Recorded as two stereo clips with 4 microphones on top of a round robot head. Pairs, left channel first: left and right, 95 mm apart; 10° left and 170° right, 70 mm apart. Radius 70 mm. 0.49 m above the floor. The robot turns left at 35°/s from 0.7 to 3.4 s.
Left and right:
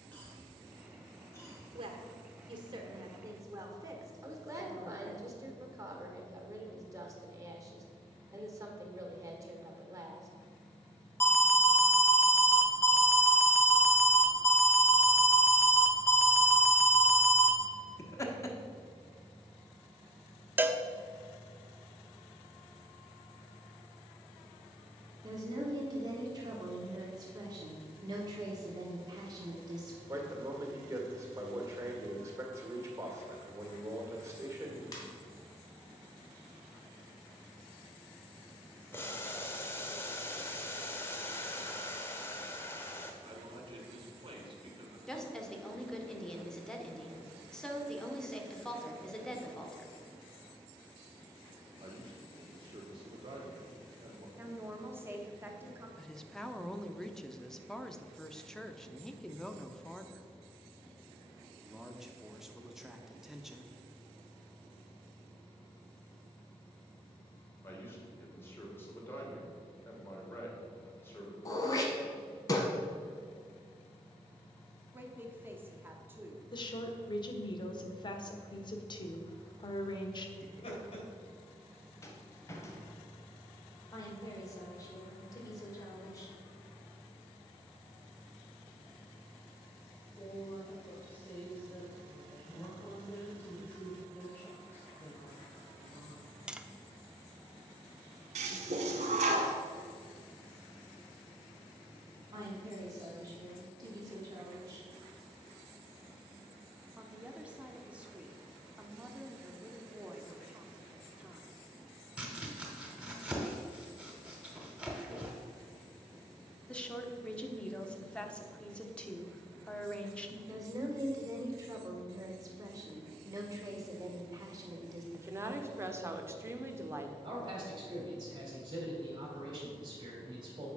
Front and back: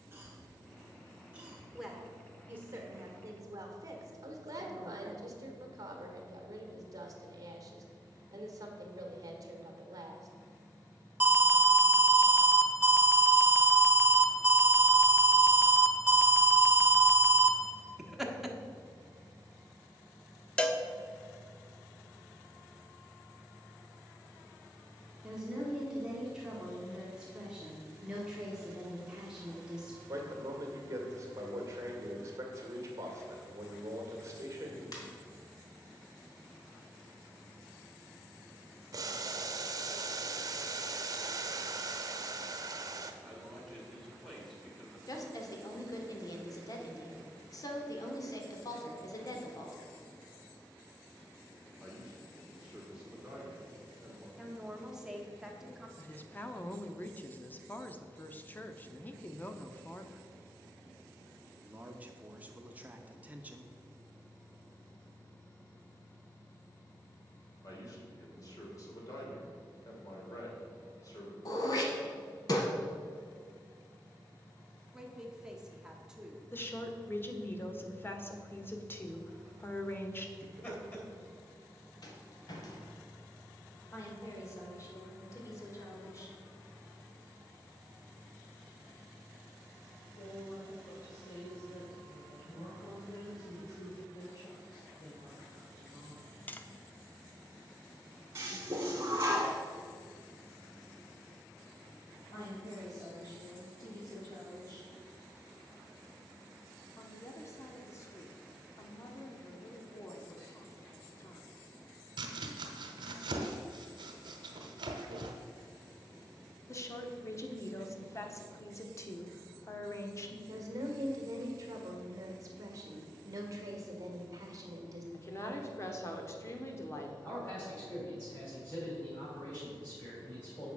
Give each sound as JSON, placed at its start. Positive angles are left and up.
{"t": 0.1, "sound": "a cough", "azimuth_deg": 155, "distance_m": 1.6}
{"t": 1.7, "sound": "a woman speaking", "azimuth_deg": -85, "distance_m": 1.5}
{"t": 4.2, "sound": "a woman speaking", "azimuth_deg": -145, "distance_m": 1.6}
{"t": 11.2, "sound": "an alarm", "azimuth_deg": 140, "distance_m": 1.0}
{"t": 18.0, "sound": "laughter", "azimuth_deg": 105, "distance_m": 1.3}
{"t": 20.6, "sound": "a cowbell", "azimuth_deg": -50, "distance_m": 0.7}
{"t": 25.2, "sound": "a woman speaking", "azimuth_deg": -95, "distance_m": 1.5}
{"t": 30.1, "sound": "a man speaking", "azimuth_deg": -140, "distance_m": 1.8}
{"t": 34.9, "sound": "a ringtone", "azimuth_deg": 40, "distance_m": 2.5}
{"t": 38.9, "sound": "boiling", "azimuth_deg": 160, "distance_m": 0.9}
{"t": 43.2, "sound": "a man speaking", "azimuth_deg": -80, "distance_m": 1.9}
{"t": 45.1, "sound": "a woman speaking", "azimuth_deg": 10, "distance_m": 1.6}
{"t": 51.8, "sound": "a man speaking", "azimuth_deg": -90, "distance_m": 1.4}
{"t": 54.4, "sound": "a woman speaking", "azimuth_deg": -105, "distance_m": 1.2}
{"t": 56.0, "sound": "a woman speaking", "azimuth_deg": 10, "distance_m": 0.7}
{"t": 61.6, "sound": "a man speaking", "azimuth_deg": -170, "distance_m": 0.7}
{"t": 67.6, "sound": "a man speaking", "azimuth_deg": 25, "distance_m": 2.5}
{"t": 71.5, "sound": "throat clearing", "azimuth_deg": 35, "distance_m": 1.5}
{"t": 74.9, "sound": "a woman speaking", "azimuth_deg": -110, "distance_m": 1.0}
{"t": 76.5, "sound": "a woman speaking", "azimuth_deg": 60, "distance_m": 1.3}
{"t": 80.4, "sound": "laughter", "azimuth_deg": 70, "distance_m": 3.5}
{"t": 82.0, "sound": "a rattle", "azimuth_deg": 30, "distance_m": 1.3}
{"t": 83.9, "sound": "a woman speaking", "azimuth_deg": 40, "distance_m": 2.5}
{"t": 90.2, "sound": "a woman speaking", "azimuth_deg": 20, "distance_m": 1.9}
{"t": 96.5, "sound": "tapping", "azimuth_deg": -20, "distance_m": 0.6}
{"t": 98.3, "sound": "a toilet flushing", "azimuth_deg": -105, "distance_m": 0.8}
{"t": 102.3, "sound": "a woman speaking", "azimuth_deg": -40, "distance_m": 3.5}
{"t": 107.0, "sound": "a woman speaking", "azimuth_deg": -20, "distance_m": 0.9}
{"t": 112.2, "sound": "chopping", "azimuth_deg": -170, "distance_m": 1.0}
{"t": 116.7, "sound": "a woman speaking", "azimuth_deg": 15, "distance_m": 1.1}
{"t": 120.5, "sound": "a woman speaking", "azimuth_deg": -140, "distance_m": 1.7}
{"t": 125.1, "sound": "a woman speaking", "azimuth_deg": -35, "distance_m": 1.1}
{"t": 127.2, "sound": "a man speaking", "azimuth_deg": -50, "distance_m": 3.5}